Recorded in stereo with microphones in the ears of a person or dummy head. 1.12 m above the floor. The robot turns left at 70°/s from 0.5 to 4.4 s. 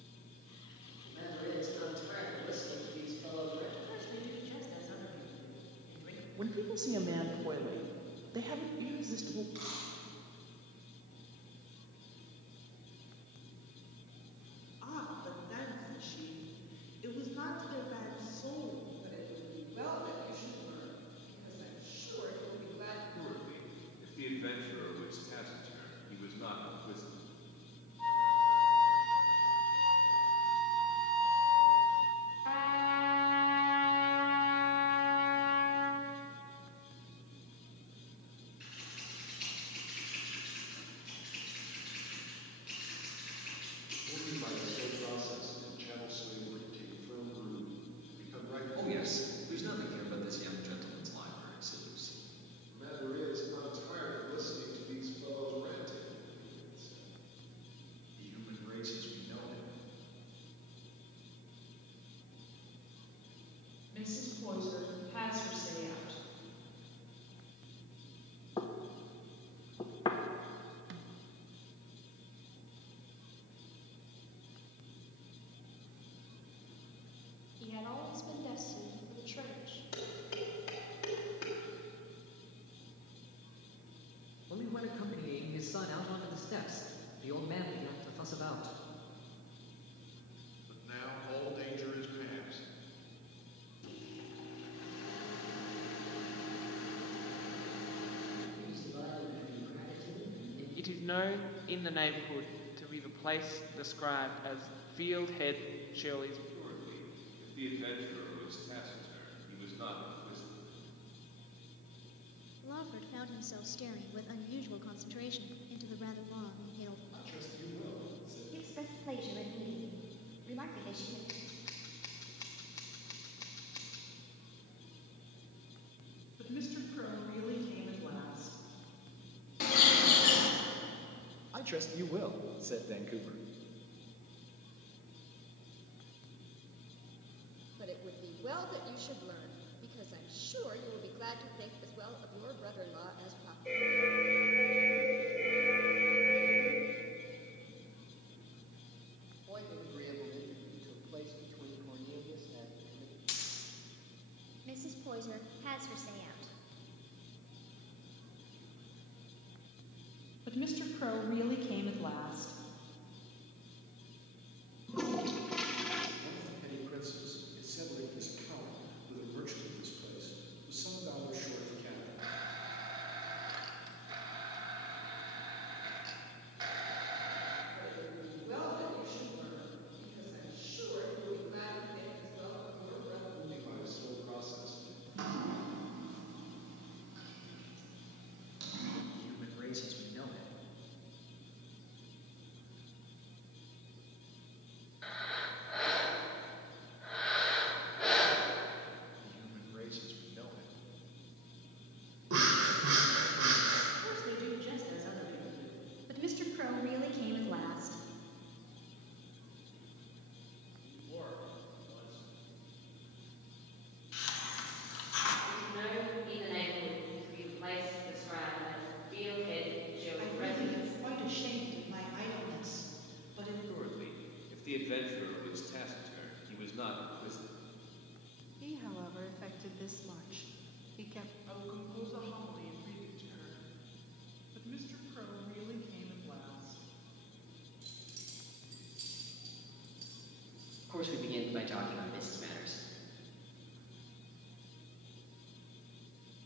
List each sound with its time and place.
1.1 s a man speaking: 140° left, 4 m; by 3.7 s 40° right, 4 m
3.8 s a woman speaking: 135° left, 1.9 m; by 6.3 s 95° left, 1.9 m
6.4 s a woman speaking: 20° right (ahead or behind), 0.7 m
9.6 s a dropped coin: 70° right (ahead or behind), 3.5 m
14.8 s a woman speaking: 45° left (ahead or behind), 1.8 m
19.0 s a woman speaking: 50° right (ahead or behind), 2 m
23.1 s a man speaking: 50° left (ahead or behind), 1.1 m
28.0 s a flute: 5° left (ahead or behind), 1.1 m
32.5 s a trumpet: 50° left (ahead or behind), 1.2 m
38.6 s scissors: 5° right (ahead or behind), 4 m
44.1 s a man speaking: 5° right (ahead or behind), 3 m
48.7 s a man speaking: 60° right (ahead or behind), 1.8 m
52.7 s a man speaking: 45° right (ahead or behind), 3.5 m
58.2 s a man speaking: 75° right (ahead or behind), 2.5 m
63.9 s a woman speaking: 5° left (ahead or behind), 4 m
68.6 s knocking: 25° left (ahead or behind), 0.5 m
70.9 s a snare drum: 65° right (ahead or behind), 0.6 m
77.6 s a woman speaking: 25° left (ahead or behind), 1.2 m
79.9 s dishes clattering: 60° left (ahead or behind), 1.5 m
84.5 s a man speaking: 80° left, 0.7 m
90.7 s a man speaking: 80° left, 1.7 m
93.8 s a microwave: 80° left, 0.8 m
98.6 s a man speaking: 20° right (ahead or behind), 3.5 m
100.8 s a woman speaking: 20° left (ahead or behind), 0.5 m
106.5 s a man speaking: 30° right (ahead or behind), 2.0 m
112.6 s a woman speaking: 80° left, 0.5 m
117.1 s a man speaking: 45° left (ahead or behind), 2.5 m
118.5 s a woman speaking: 5° right (ahead or behind), 1.0 m
121.3 s scissors: 15° left (ahead or behind), 0.7 m
126.4 s a woman speaking: 65° left (ahead or behind), 1.6 m
129.6 s a bird: 45° left (ahead or behind), 1.0 m
131.5 s a man speaking: 10° right (ahead or behind), 0.6 m
137.8 s a woman speaking: 25° right (ahead or behind), 0.7 m
143.7 s an alarm: centre (ahead or behind), 1.5 m
149.5 s a man speaking: 20° right (ahead or behind), 1.0 m
153.3 s a dropped coin: 60° left (ahead or behind), 1.1 m
154.7 s a woman speaking: 40° right (ahead or behind), 0.6 m
160.5 s a woman speaking: 30° left (ahead or behind), 0.8 m
164.9 s a toilet flushing: 5° left (ahead or behind), 0.6 m
166.2 s a man speaking: 55° right (ahead or behind), 1.7 m
172.2 s a blender: 20° right (ahead or behind), 0.9 m
177.7 s a woman speaking: 65° right (ahead or behind), 4 m
183.3 s a man speaking: 35° right (ahead or behind), 3 m
185.1 s dripping: 60° right (ahead or behind), 0.6 m
189.1 s a man speaking: 60° left (ahead or behind), 1.5 m
195.0 s breathing: centre (ahead or behind), 0.8 m
199.2 s a man speaking: 10° right (ahead or behind), 1.6 m
202.3 s breathing: 60° right (ahead or behind), 1.3 m
203.9 s a woman speaking: 75° right (ahead or behind), 2 m
206.1 s a woman speaking: 55° right (ahead or behind), 0.8 m
210.8 s a man speaking: 35° left (ahead or behind), 1.5 m
214.1 s a hiss: 65° left (ahead or behind), 1.1 m
215.5 s a woman speaking: 5° right (ahead or behind), 3 m
220.2 s a woman speaking: 40° right (ahead or behind), 2.5 m
223.7 s a man speaking: 40° left (ahead or behind), 1.0 m
228.6 s a woman speaking: 5° right (ahead or behind), 0.6 m
231.5 s a woman speaking: 5° left (ahead or behind), 1.8 m
234.6 s a woman speaking: 10° right (ahead or behind), 1.2 m
237.8 s keys jangling: 85° right, 1.8 m
240.9 s a man speaking: 5° right (ahead or behind), 1.8 m